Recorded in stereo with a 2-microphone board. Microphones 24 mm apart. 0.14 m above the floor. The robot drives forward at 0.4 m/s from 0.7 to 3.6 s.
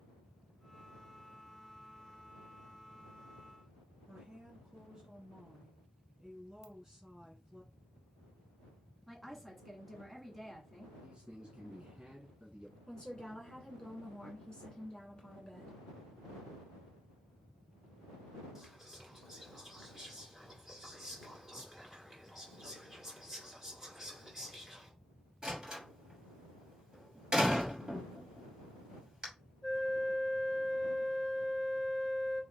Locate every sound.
4.1 s a woman speaking: 20° right (ahead or behind), 1.6 m
6.6 s a ringtone: 20° right (ahead or behind), 0.8 m
9.1 s a woman speaking: 5° right (ahead or behind), 1.2 m
11.0 s a man speaking: 35° right (ahead or behind), 1.4 m
12.9 s a woman speaking: 30° left (ahead or behind), 1.4 m
18.6 s whispering: 15° right (ahead or behind), 2.0 m
25.4 s a door slam: 25° right (ahead or behind), 2 m
29.6 s a flute: 10° left (ahead or behind), 1.0 m